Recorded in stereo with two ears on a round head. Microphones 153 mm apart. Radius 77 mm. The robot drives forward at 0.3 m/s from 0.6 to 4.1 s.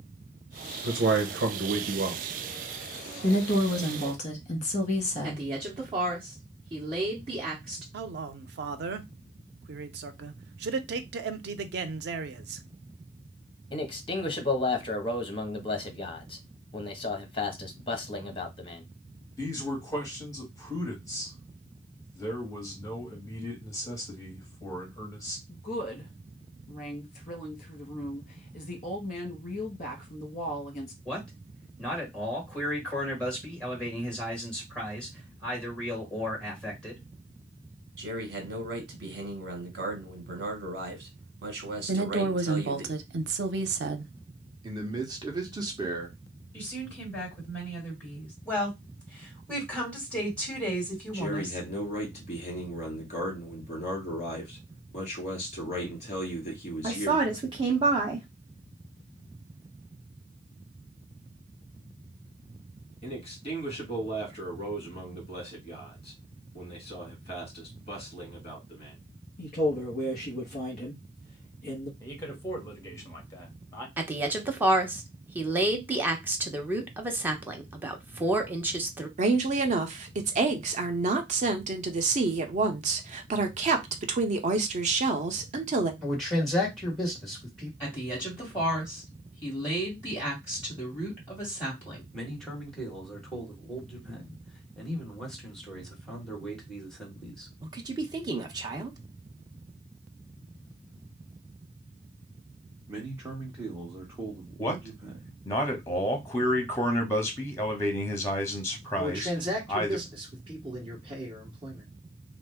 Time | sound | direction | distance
0.8 | a man speaking | 85° right | 0.7 m
3.2 | a woman speaking | 50° left (ahead or behind) | 1.2 m
5.2 | a woman speaking | 35° right (ahead or behind) | 1.0 m
7.9 | a man speaking | 65° right (ahead or behind) | 0.5 m
13.7 | a man speaking | 30° left (ahead or behind) | 0.9 m
19.4 | a man speaking | 20° left (ahead or behind) | 1.7 m
25.5 | a woman speaking | 50° left (ahead or behind) | 1.5 m
31.1 | a man speaking | 5° left (ahead or behind) | 2.0 m
38.0 | a man speaking | 65° right (ahead or behind) | 1.3 m
41.9 | a woman speaking | 65° right (ahead or behind) | 0.6 m
44.6 | a man speaking | 25° right (ahead or behind) | 1.0 m
46.5 | a woman speaking | 5° left (ahead or behind) | 2.5 m
48.5 | a woman speaking | 5° left (ahead or behind) | 2 m
51.1 | a man speaking | 45° left (ahead or behind) | 1.9 m
56.8 | a woman speaking | 30° right (ahead or behind) | 0.8 m
63.0 | a man speaking | 35° left (ahead or behind) | 1.9 m
69.4 | a man speaking | 50° left (ahead or behind) | 1.6 m
72.0 | a man speaking | 15° left (ahead or behind) | 1.2 m
74.0 | a woman speaking | 10° right (ahead or behind) | 0.7 m
79.2 | a woman speaking | 45° right (ahead or behind) | 0.7 m
86.0 | a man speaking | centre (ahead or behind) | 1.9 m
87.8 | a woman speaking | 15° left (ahead or behind) | 2.5 m
92.1 | a man speaking | 5° left (ahead or behind) | 1.5 m
97.6 | a woman speaking | 25° right (ahead or behind) | 0.8 m
102.9 | a man speaking | 15° right (ahead or behind) | 1.0 m
104.6 | a man speaking | 15° left (ahead or behind) | 0.5 m
109.0 | a man speaking | 30° right (ahead or behind) | 1.1 m